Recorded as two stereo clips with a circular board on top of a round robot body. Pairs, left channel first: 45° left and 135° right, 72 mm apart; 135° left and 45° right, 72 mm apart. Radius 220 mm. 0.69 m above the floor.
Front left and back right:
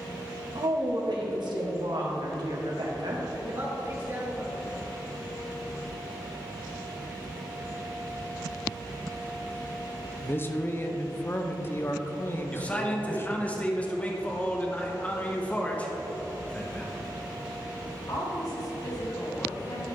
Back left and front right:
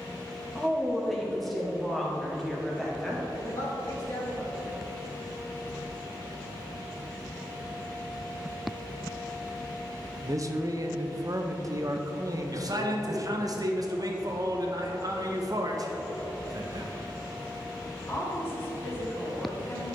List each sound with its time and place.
0.6 s a woman speaking: 135° right, 2.0 m
3.3 s a man speaking: 170° left, 2.5 m
10.2 s a man speaking: 10° right, 1.0 m
12.5 s a man speaking: 25° right, 1.3 m
18.1 s a woman speaking: 75° left, 2.5 m